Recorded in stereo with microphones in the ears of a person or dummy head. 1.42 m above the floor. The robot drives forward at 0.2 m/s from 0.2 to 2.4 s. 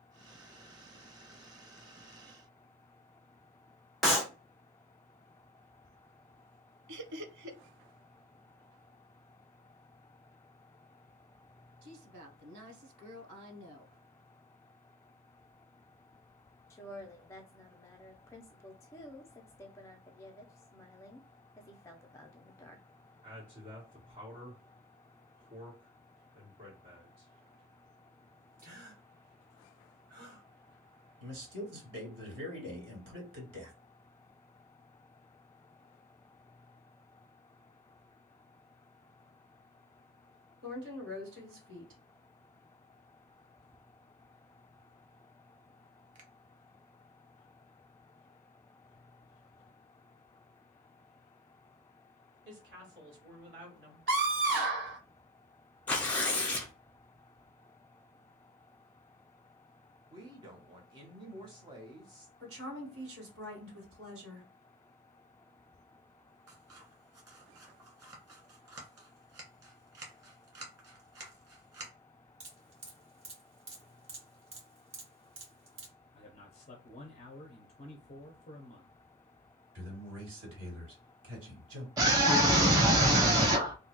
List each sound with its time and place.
4.0 s a clap: centre (ahead or behind), 0.7 m
6.9 s laughter: 60° right (ahead or behind), 0.5 m
11.8 s a woman speaking: 55° right (ahead or behind), 0.7 m
16.7 s a woman speaking: 15° left (ahead or behind), 0.7 m
23.2 s a man speaking: 30° right (ahead or behind), 1.2 m
28.6 s a gasp: 50° right (ahead or behind), 1.4 m
31.2 s a man speaking: 80° right, 1.9 m
40.6 s a woman speaking: 75° right (ahead or behind), 1.8 m
46.1 s a finger snap: 40° right (ahead or behind), 0.6 m
52.5 s a woman speaking: 65° right (ahead or behind), 1.6 m
54.1 s a scream: 65° right (ahead or behind), 1.0 m
55.9 s tearing paper: 5° left (ahead or behind), 0.5 m
60.1 s a man speaking: 20° right (ahead or behind), 0.9 m
62.4 s a woman speaking: 80° right, 1.8 m
66.5 s scissors: 20° right (ahead or behind), 1.2 m
72.4 s dripping: 35° right (ahead or behind), 1.4 m
76.1 s a man speaking: 25° left (ahead or behind), 0.8 m
79.8 s a man speaking: 85° right, 1.9 m
82.0 s a scream: 20° right (ahead or behind), 0.7 m